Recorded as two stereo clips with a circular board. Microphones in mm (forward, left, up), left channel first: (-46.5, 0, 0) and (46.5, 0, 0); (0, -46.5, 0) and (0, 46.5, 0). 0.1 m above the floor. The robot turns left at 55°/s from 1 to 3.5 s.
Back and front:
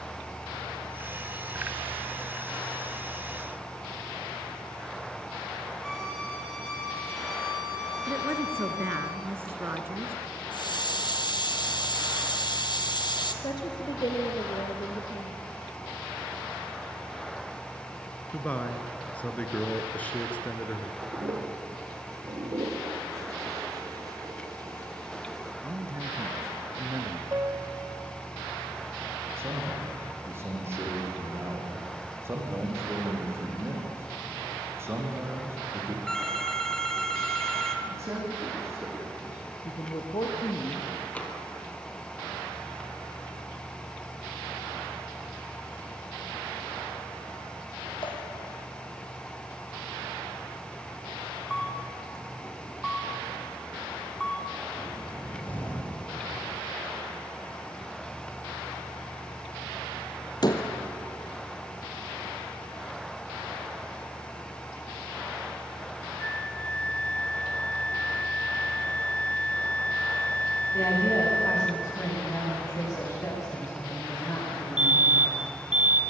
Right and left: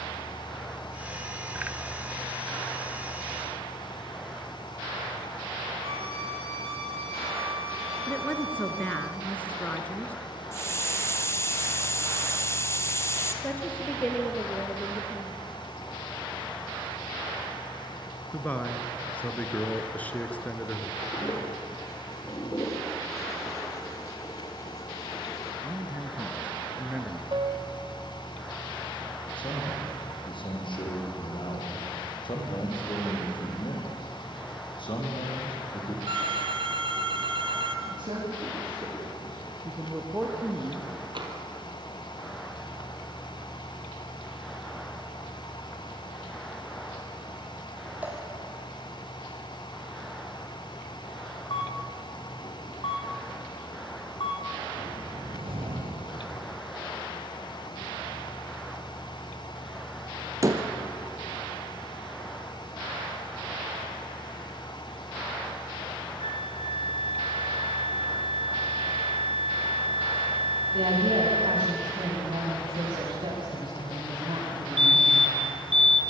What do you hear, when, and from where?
5.8 s a violin: 95° left, 4.5 m
8.1 s a woman speaking: 30° right, 1.7 m
10.5 s a hiss: 150° right, 1.9 m
13.4 s a woman speaking: 155° right, 2 m
18.3 s a man speaking: 135° right, 1.6 m
21.0 s a toilet flushing: 40° right, 3 m
25.6 s a man speaking: 25° left, 1.7 m
27.3 s a piano: 55° left, 2.5 m
29.4 s a man speaking: 65° right, 5.5 m
36.1 s a phone ringing: 95° left, 2 m
37.9 s a man speaking: 60° left, 9.5 m
39.6 s a man speaking: 160° left, 3 m
41.1 s tapping: 105° left, 3.5 m
48.0 s dripping: 160° left, 4 m
51.5 s a camera shutter: 95° right, 4 m
54.7 s a whoosh: 105° left, 5.5 m
60.4 s a door slam: 140° left, 2 m
66.2 s a flute: 105° right, 3.5 m
70.7 s a woman speaking: 120° left, 10 m
74.8 s a fire alarm: 170° right, 4 m